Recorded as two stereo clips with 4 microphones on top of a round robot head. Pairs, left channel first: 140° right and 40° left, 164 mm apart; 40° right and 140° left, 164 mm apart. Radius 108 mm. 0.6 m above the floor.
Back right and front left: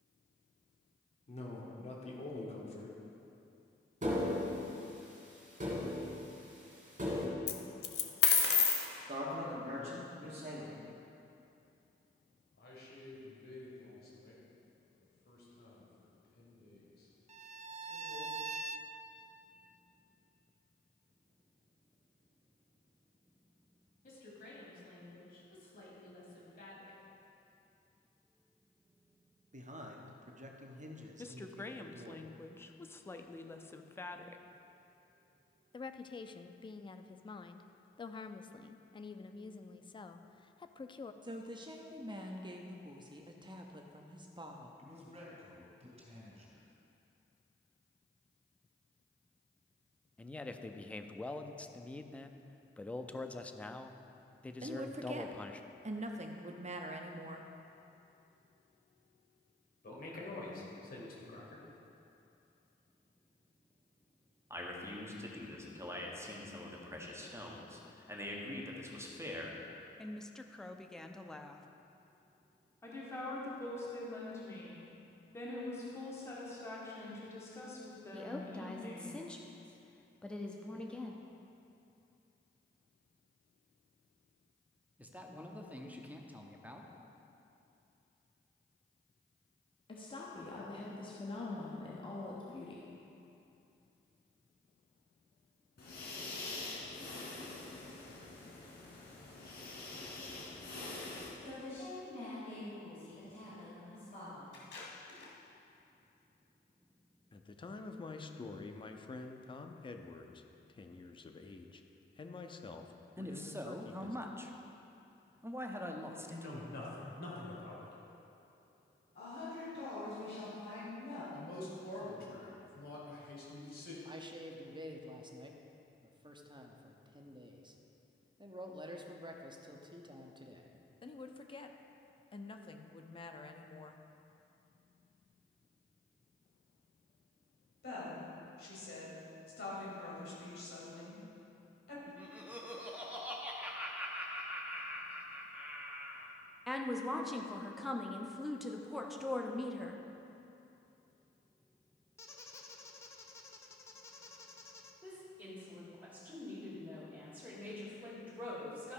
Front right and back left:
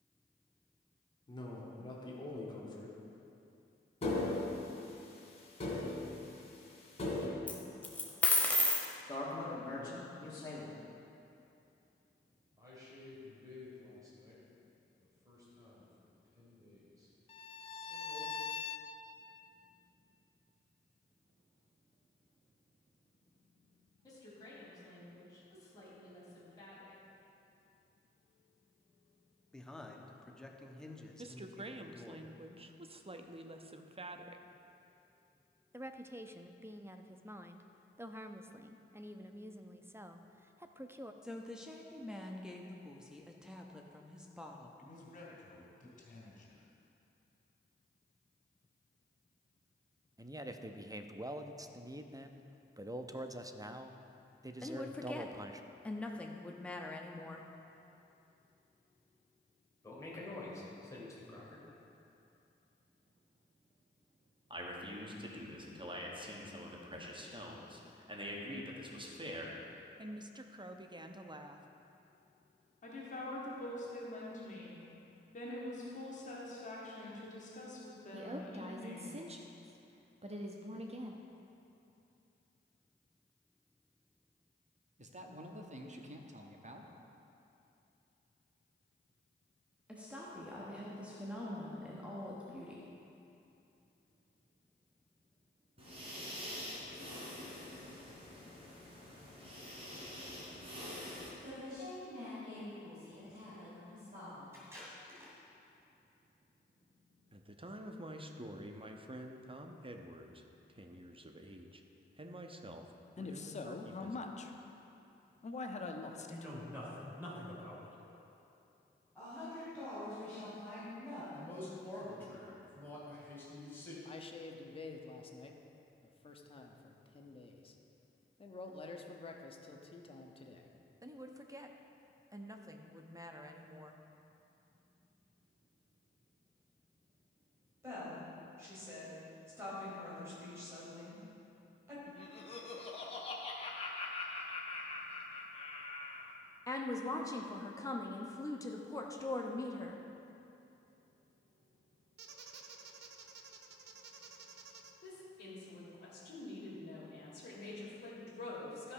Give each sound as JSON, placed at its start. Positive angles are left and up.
{"t": 1.3, "sound": "a man speaking", "azimuth_deg": -100, "distance_m": 1.9}
{"t": 4.0, "sound": "tapping", "azimuth_deg": 5, "distance_m": 2.5}
{"t": 7.5, "sound": "a dropped coin", "azimuth_deg": -120, "distance_m": 0.5}
{"t": 9.1, "sound": "a man speaking", "azimuth_deg": 15, "distance_m": 1.6}
{"t": 12.6, "sound": "a man speaking", "azimuth_deg": -150, "distance_m": 3.0}
{"t": 17.3, "sound": "a violin", "azimuth_deg": 5, "distance_m": 0.5}
{"t": 24.0, "sound": "a woman speaking", "azimuth_deg": -110, "distance_m": 3.5}
{"t": 29.5, "sound": "a man speaking", "azimuth_deg": 45, "distance_m": 1.0}
{"t": 31.2, "sound": "a woman speaking", "azimuth_deg": 155, "distance_m": 0.7}
{"t": 35.7, "sound": "a woman speaking", "azimuth_deg": -160, "distance_m": 0.6}
{"t": 41.2, "sound": "a woman speaking", "azimuth_deg": 55, "distance_m": 0.8}
{"t": 44.8, "sound": "a man speaking", "azimuth_deg": -10, "distance_m": 3.0}
{"t": 50.2, "sound": "a man speaking", "azimuth_deg": 150, "distance_m": 0.6}
{"t": 54.6, "sound": "a woman speaking", "azimuth_deg": 40, "distance_m": 0.7}
{"t": 59.8, "sound": "a man speaking", "azimuth_deg": -110, "distance_m": 2.5}
{"t": 64.5, "sound": "a man speaking", "azimuth_deg": 105, "distance_m": 1.5}
{"t": 70.0, "sound": "a woman speaking", "azimuth_deg": 135, "distance_m": 0.7}
{"t": 72.8, "sound": "a woman speaking", "azimuth_deg": -70, "distance_m": 1.8}
{"t": 78.1, "sound": "a woman speaking", "azimuth_deg": 140, "distance_m": 0.8}
{"t": 85.0, "sound": "a man speaking", "azimuth_deg": 120, "distance_m": 1.0}
{"t": 89.9, "sound": "a woman speaking", "azimuth_deg": -145, "distance_m": 1.3}
{"t": 95.8, "sound": "breathing", "azimuth_deg": -165, "distance_m": 2.5}
{"t": 101.4, "sound": "a woman speaking", "azimuth_deg": 180, "distance_m": 3.5}
{"t": 104.5, "sound": "tape being pulled", "azimuth_deg": -145, "distance_m": 2.5}
{"t": 107.3, "sound": "a man speaking", "azimuth_deg": 175, "distance_m": 0.7}
{"t": 113.2, "sound": "a man speaking", "azimuth_deg": -30, "distance_m": 0.9}
{"t": 116.3, "sound": "a man speaking", "azimuth_deg": -145, "distance_m": 3.0}
{"t": 119.2, "sound": "a woman speaking", "azimuth_deg": -125, "distance_m": 4.0}
{"t": 121.3, "sound": "a man speaking", "azimuth_deg": -120, "distance_m": 3.5}
{"t": 124.0, "sound": "a man speaking", "azimuth_deg": -5, "distance_m": 1.0}
{"t": 131.0, "sound": "a woman speaking", "azimuth_deg": -165, "distance_m": 0.8}
{"t": 137.8, "sound": "a woman speaking", "azimuth_deg": -145, "distance_m": 4.0}
{"t": 142.1, "sound": "laughter", "azimuth_deg": -35, "distance_m": 0.9}
{"t": 146.7, "sound": "a woman speaking", "azimuth_deg": -45, "distance_m": 1.0}
{"t": 152.2, "sound": "a squeak", "azimuth_deg": 145, "distance_m": 0.7}
{"t": 155.0, "sound": "a woman speaking", "azimuth_deg": -35, "distance_m": 2.0}